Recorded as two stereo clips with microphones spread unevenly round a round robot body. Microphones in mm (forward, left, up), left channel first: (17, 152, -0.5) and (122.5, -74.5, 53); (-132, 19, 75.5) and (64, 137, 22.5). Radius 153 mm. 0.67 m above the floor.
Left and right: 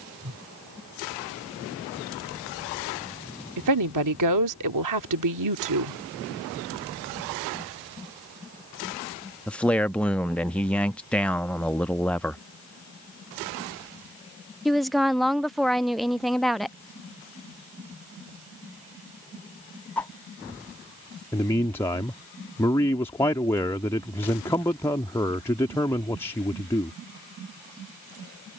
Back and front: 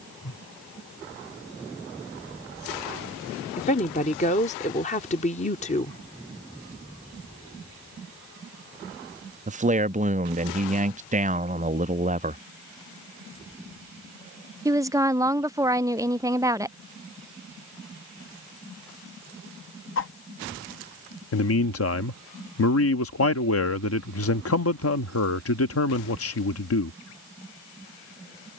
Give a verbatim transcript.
If anybody goes, it will have to be you two. The flare bloomed, and he yanked down on the little lever. He was gone long before I knew anything about it. In the meantime, Marie was quite aware that it was incumbent on her to determine what she would do.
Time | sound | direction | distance
0.2 | a whoosh | 110° right | ?
3.6 | a woman speaking | 80° right | ?
9.5 | a man speaking | 45° left | ?
14.7 | a woman speaking | 50° left | ?
20.0 | a whoosh | 170° right | ?
21.3 | a man speaking | 170° right | ?